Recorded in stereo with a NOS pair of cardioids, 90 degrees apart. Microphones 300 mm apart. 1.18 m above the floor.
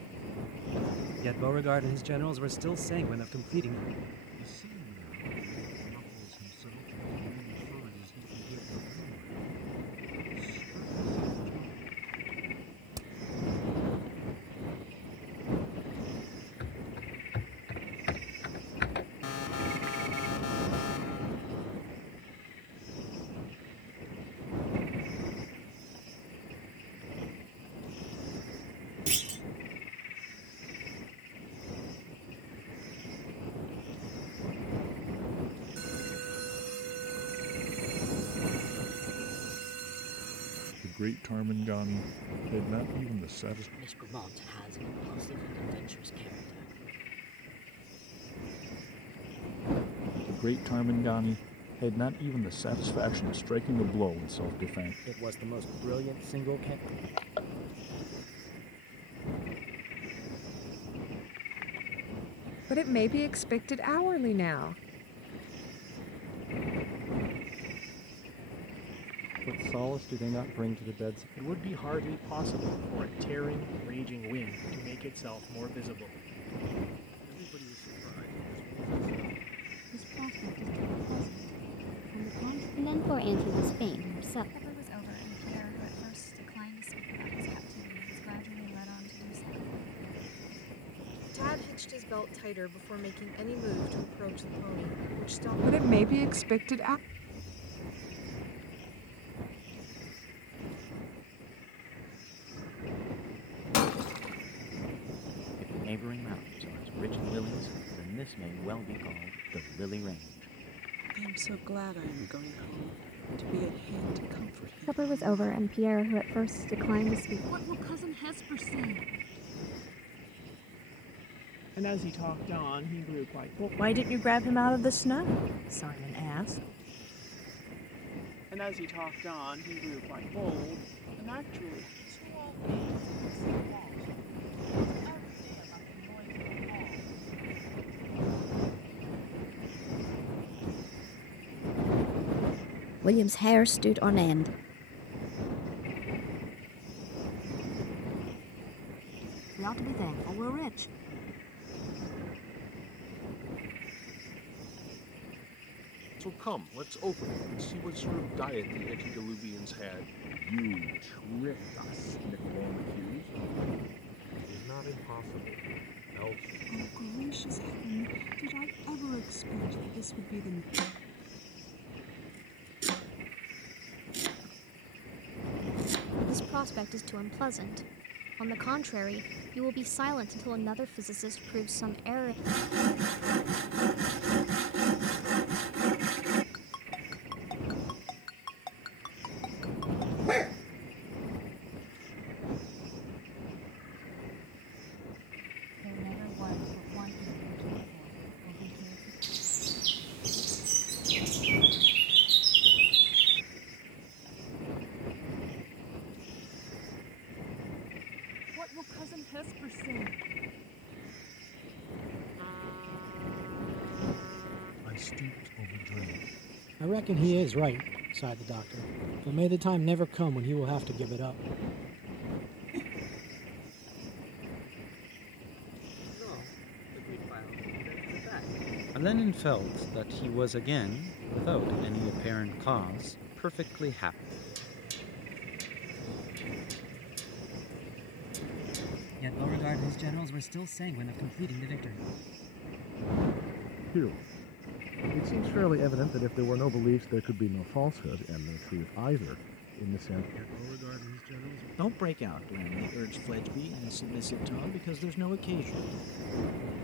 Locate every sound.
1.2 s a man speaking: 60° right
4.4 s a man speaking: 70° right
12.9 s hammering: 10° right
16.6 s running footsteps: 35° left
19.2 s an alarm: 55° left
29.1 s a clunk: 25° right
35.8 s an alarm: 65° right
40.8 s a man speaking: 30° right
43.8 s a man speaking: 5° right
50.3 s a man speaking: 15° left
55.1 s a man speaking: 40° right
56.9 s crushing: 20° left
62.7 s a woman speaking: 35° left
69.5 s a man speaking: 5° right
71.4 s a man speaking: 5° left
77.3 s a man speaking: 50° left
79.9 s a woman speaking: 25° right
82.8 s a woman speaking: 15° left
84.5 s a woman speaking: 55° left
91.3 s a woman speaking: 50° left
95.7 s a woman speaking: 65° right
97.1 s an explosion: 10° left
103.7 s breaking glass: 65° left
105.6 s a man speaking: 5° left
111.1 s a woman speaking: 60° right
114.9 s a woman speaking: 5° right
117.5 s a woman speaking: 45° right
121.8 s a woman speaking: 25° left
123.8 s a woman speaking: 10° left
128.5 s a woman speaking: straight ahead
132.0 s a woman speaking: 60° right
143.0 s a woman speaking: 35° left
149.6 s a woman speaking: 10° left
156.2 s a man speaking: 5° left
160.3 s a man speaking: 45° left
164.3 s a man speaking: 65° left
166.7 s a woman speaking: 20° left
170.7 s chopping: 40° right
176.3 s a woman speaking: 55° right
182.4 s sawing: 45° right
186.5 s a ringtone: 15° left
190.2 s a dog barking: straight ahead
195.8 s a woman speaking: 65° right
199.2 s a bird: 65° right
208.6 s a woman speaking: 10° right
212.4 s a trumpet: 15° right
214.8 s a man speaking: 60° left
216.8 s a man speaking: 20° right
222.7 s a whoosh: 20° right
226.1 s a man speaking: 55° left
228.9 s a man speaking: 40° left
234.3 s knocking: 45° right
239.2 s a man speaking: 35° left
243.9 s a man speaking: 55° left
250.3 s a man speaking: 50° right
251.8 s a man speaking: 65° left